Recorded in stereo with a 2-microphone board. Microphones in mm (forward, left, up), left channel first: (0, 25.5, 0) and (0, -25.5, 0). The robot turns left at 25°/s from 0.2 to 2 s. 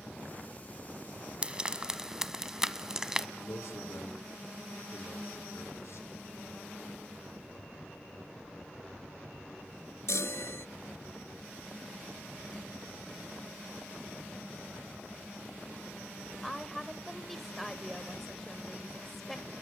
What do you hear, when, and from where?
1.4 s frying: 25° right (ahead or behind), 1.2 m; by 3.3 s 10° right (ahead or behind), 1.2 m
3.4 s a man speaking: 60° left (ahead or behind), 5 m
10.1 s a chime: 70° left (ahead or behind), 0.6 m
16.4 s a woman speaking: 5° left (ahead or behind), 0.8 m